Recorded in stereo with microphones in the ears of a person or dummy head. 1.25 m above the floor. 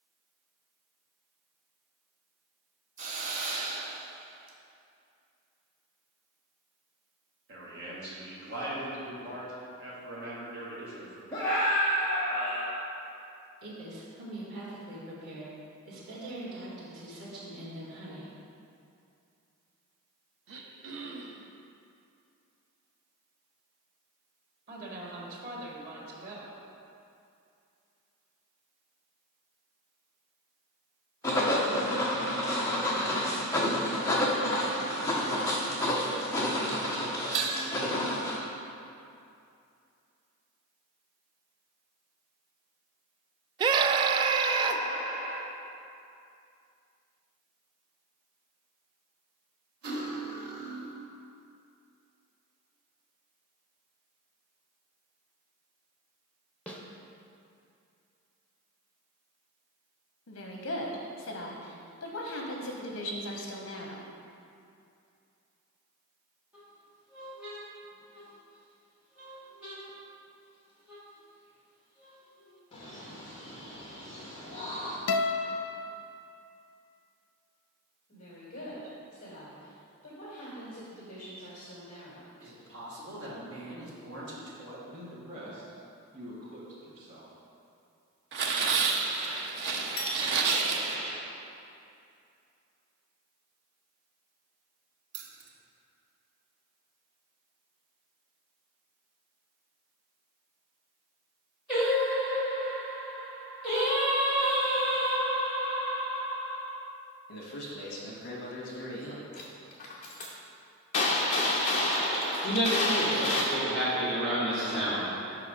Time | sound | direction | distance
3.0 | a hiss | 40° right (ahead or behind) | 0.5 m
7.5 | a man speaking | 60° right (ahead or behind) | 1.6 m
11.3 | a scream | 15° left (ahead or behind) | 1.1 m
13.6 | a woman speaking | 60° right (ahead or behind) | 1.5 m
20.5 | throat clearing | 70° right (ahead or behind) | 0.8 m
24.7 | a woman speaking | 60° right (ahead or behind) | 1.8 m
31.2 | writing | 15° left (ahead or behind) | 1.0 m
37.4 | dishes clattering | 40° right (ahead or behind) | 1.2 m
43.6 | a scream | 30° right (ahead or behind) | 0.5 m
49.8 | cutlery clinking | 60° right (ahead or behind) | 2 m
56.7 | a snare drum | centre (ahead or behind) | 0.6 m
60.3 | a woman speaking | 65° left (ahead or behind) | 1.0 m
66.5 | a squeak | 5° right (ahead or behind) | 1.0 m
72.7 | laughter | 35° left (ahead or behind) | 1.5 m
75.1 | a guitar | 85° left | 0.8 m
78.1 | a woman speaking | 45° left (ahead or behind) | 1.9 m
82.4 | a man speaking | 65° right (ahead or behind) | 1.3 m
84.9 | a man speaking | 40° right (ahead or behind) | 1.7 m
88.3 | tearing paper | 60° right (ahead or behind) | 0.7 m
90.0 | a clink | 50° left (ahead or behind) | 0.9 m
95.1 | keys jangling | 65° right (ahead or behind) | 1.0 m
101.7 | singing | 5° right (ahead or behind) | 2.5 m
107.3 | a man speaking | 65° left (ahead or behind) | 1.4 m
109.3 | a dropped coin | 35° left (ahead or behind) | 0.7 m
110.9 | a gunshot | 45° left (ahead or behind) | 0.7 m
112.4 | a man speaking | 5° left (ahead or behind) | 2.5 m